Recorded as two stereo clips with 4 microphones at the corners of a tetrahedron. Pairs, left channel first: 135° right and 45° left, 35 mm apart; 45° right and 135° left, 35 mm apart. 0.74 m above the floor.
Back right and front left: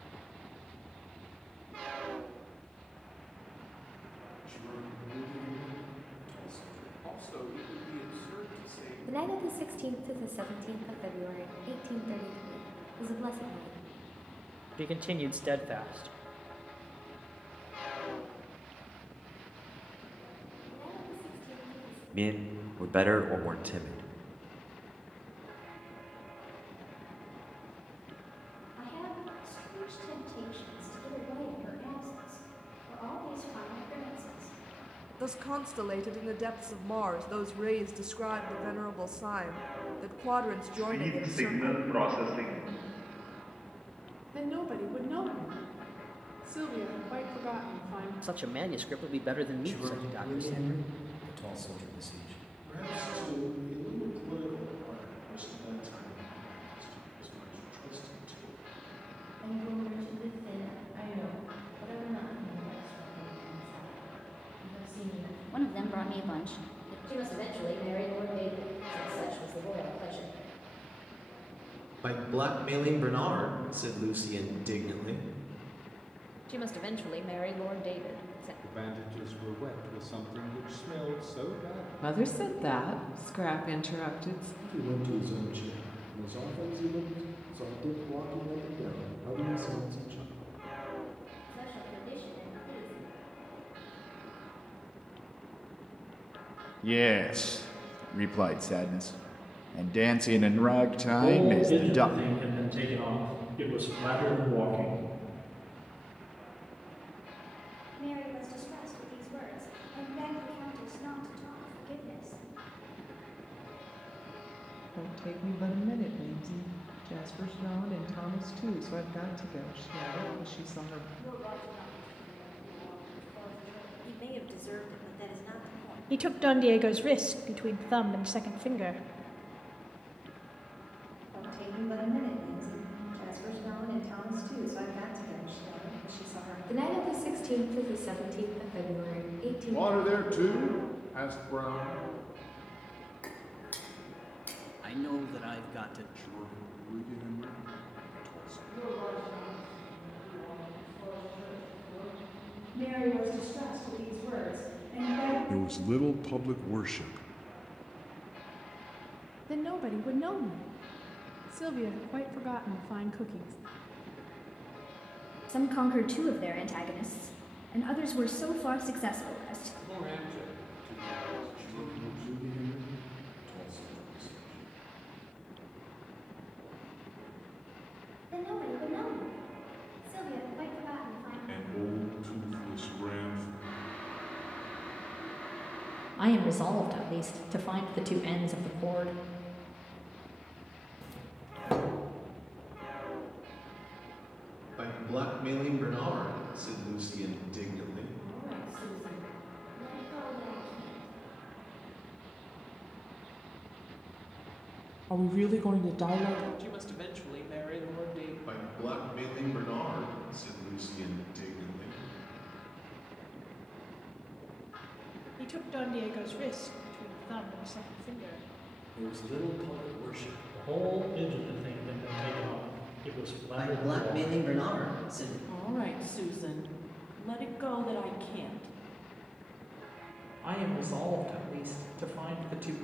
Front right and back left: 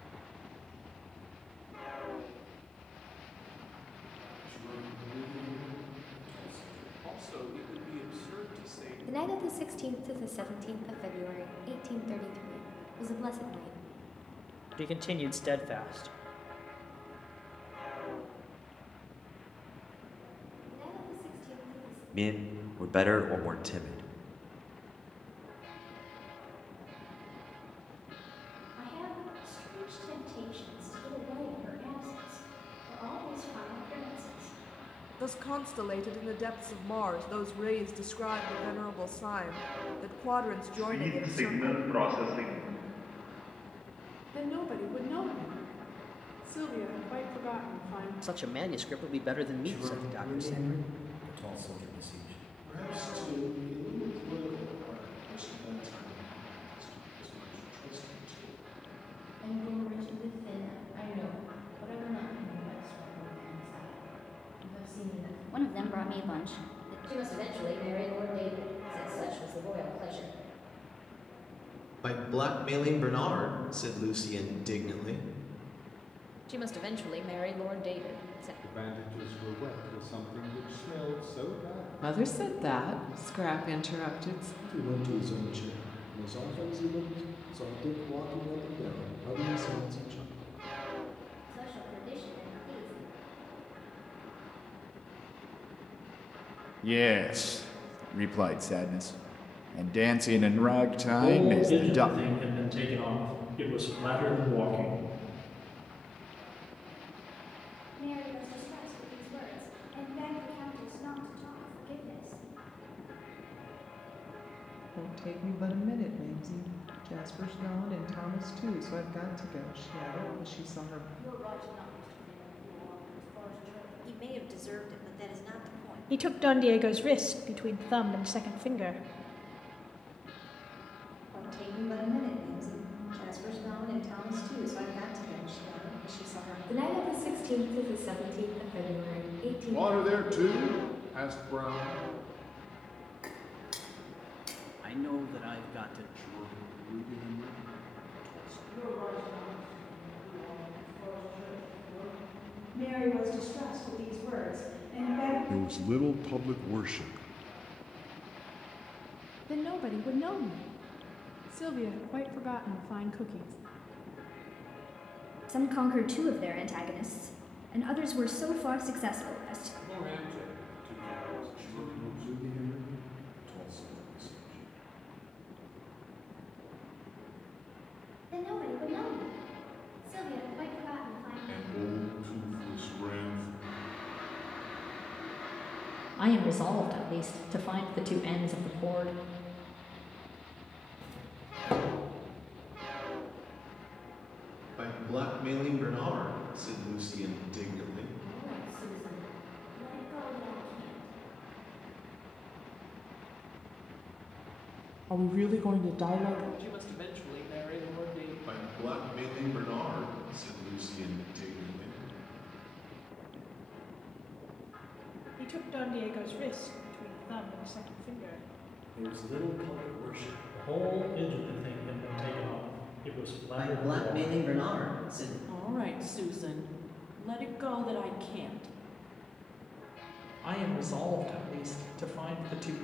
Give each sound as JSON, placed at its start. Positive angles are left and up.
{"t": 4.5, "sound": "a man speaking", "azimuth_deg": -75, "distance_m": 4.5}
{"t": 7.0, "sound": "a man speaking", "azimuth_deg": -160, "distance_m": 2.0}
{"t": 9.1, "sound": "a woman speaking", "azimuth_deg": 50, "distance_m": 1.2}
{"t": 14.8, "sound": "a man speaking", "azimuth_deg": 25, "distance_m": 0.6}
{"t": 20.7, "sound": "a woman speaking", "azimuth_deg": -155, "distance_m": 6.0}
{"t": 22.1, "sound": "a man speaking", "azimuth_deg": 70, "distance_m": 0.7}
{"t": 28.8, "sound": "a woman speaking", "azimuth_deg": -170, "distance_m": 3.0}
{"t": 35.2, "sound": "a woman speaking", "azimuth_deg": -10, "distance_m": 0.6}
{"t": 40.8, "sound": "a man speaking", "azimuth_deg": 100, "distance_m": 3.0}
{"t": 44.3, "sound": "a woman speaking", "azimuth_deg": -10, "distance_m": 1.8}
{"t": 48.2, "sound": "a man speaking", "azimuth_deg": 75, "distance_m": 0.6}
{"t": 49.6, "sound": "a man speaking", "azimuth_deg": 145, "distance_m": 3.0}
{"t": 52.6, "sound": "a man speaking", "azimuth_deg": 90, "distance_m": 6.5}
{"t": 59.4, "sound": "a woman speaking", "azimuth_deg": -10, "distance_m": 3.0}
{"t": 65.5, "sound": "a woman speaking", "azimuth_deg": -85, "distance_m": 1.2}
{"t": 67.1, "sound": "a woman speaking", "azimuth_deg": -160, "distance_m": 2.5}
{"t": 72.0, "sound": "a man speaking", "azimuth_deg": 20, "distance_m": 1.6}
{"t": 76.5, "sound": "a woman speaking", "azimuth_deg": -125, "distance_m": 0.9}
{"t": 78.6, "sound": "a man speaking", "azimuth_deg": -40, "distance_m": 1.1}
{"t": 82.0, "sound": "a woman speaking", "azimuth_deg": -110, "distance_m": 1.0}
{"t": 84.6, "sound": "a man speaking", "azimuth_deg": 30, "distance_m": 2.5}
{"t": 91.5, "sound": "a woman speaking", "azimuth_deg": -160, "distance_m": 5.5}
{"t": 96.8, "sound": "a man speaking", "azimuth_deg": -130, "distance_m": 0.6}
{"t": 101.1, "sound": "a man speaking", "azimuth_deg": 60, "distance_m": 5.0}
{"t": 108.0, "sound": "a woman speaking", "azimuth_deg": -65, "distance_m": 5.5}
{"t": 115.0, "sound": "a woman speaking", "azimuth_deg": -100, "distance_m": 0.8}
{"t": 121.2, "sound": "a woman speaking", "azimuth_deg": -145, "distance_m": 6.0}
{"t": 124.0, "sound": "a woman speaking", "azimuth_deg": -120, "distance_m": 1.8}
{"t": 126.1, "sound": "a woman speaking", "azimuth_deg": 90, "distance_m": 0.6}
{"t": 131.3, "sound": "a woman speaking", "azimuth_deg": 45, "distance_m": 5.0}
{"t": 136.7, "sound": "a woman speaking", "azimuth_deg": 110, "distance_m": 2.5}
{"t": 139.7, "sound": "a man speaking", "azimuth_deg": -160, "distance_m": 0.9}
{"t": 143.2, "sound": "footsteps", "azimuth_deg": -175, "distance_m": 2.0}
{"t": 144.8, "sound": "a man speaking", "azimuth_deg": 130, "distance_m": 0.8}
{"t": 146.2, "sound": "a man speaking", "azimuth_deg": -80, "distance_m": 1.4}
{"t": 148.7, "sound": "a woman speaking", "azimuth_deg": -85, "distance_m": 5.5}
{"t": 152.7, "sound": "a woman speaking", "azimuth_deg": 0, "distance_m": 5.0}
{"t": 155.5, "sound": "a man speaking", "azimuth_deg": 160, "distance_m": 0.5}
{"t": 159.5, "sound": "a woman speaking", "azimuth_deg": -15, "distance_m": 0.6}
{"t": 165.5, "sound": "a woman speaking", "azimuth_deg": -175, "distance_m": 1.1}
{"t": 169.8, "sound": "a man speaking", "azimuth_deg": 105, "distance_m": 3.5}
{"t": 171.6, "sound": "a man speaking", "azimuth_deg": 100, "distance_m": 5.0}
{"t": 178.3, "sound": "a woman speaking", "azimuth_deg": 85, "distance_m": 3.5}
{"t": 181.5, "sound": "a man speaking", "azimuth_deg": -70, "distance_m": 3.0}
{"t": 183.6, "sound": "boiling", "azimuth_deg": -95, "distance_m": 6.0}
{"t": 186.2, "sound": "a woman speaking", "azimuth_deg": -55, "distance_m": 1.1}
{"t": 191.0, "sound": "a doorbell", "azimuth_deg": 130, "distance_m": 1.1}
{"t": 194.8, "sound": "a man speaking", "azimuth_deg": 95, "distance_m": 5.0}
{"t": 198.2, "sound": "a woman speaking", "azimuth_deg": -10, "distance_m": 6.0}
{"t": 205.1, "sound": "a woman speaking", "azimuth_deg": 135, "distance_m": 0.6}
{"t": 206.6, "sound": "a woman speaking", "azimuth_deg": -60, "distance_m": 1.6}
{"t": 208.5, "sound": "a man speaking", "azimuth_deg": 175, "distance_m": 3.5}
{"t": 215.4, "sound": "a woman speaking", "azimuth_deg": -65, "distance_m": 1.3}
{"t": 218.9, "sound": "a man speaking", "azimuth_deg": 145, "distance_m": 3.0}
{"t": 220.5, "sound": "a man speaking", "azimuth_deg": -15, "distance_m": 2.5}
{"t": 223.6, "sound": "a man speaking", "azimuth_deg": 130, "distance_m": 1.7}
{"t": 225.5, "sound": "a woman speaking", "azimuth_deg": -170, "distance_m": 1.5}
{"t": 230.4, "sound": "a woman speaking", "azimuth_deg": 65, "distance_m": 3.0}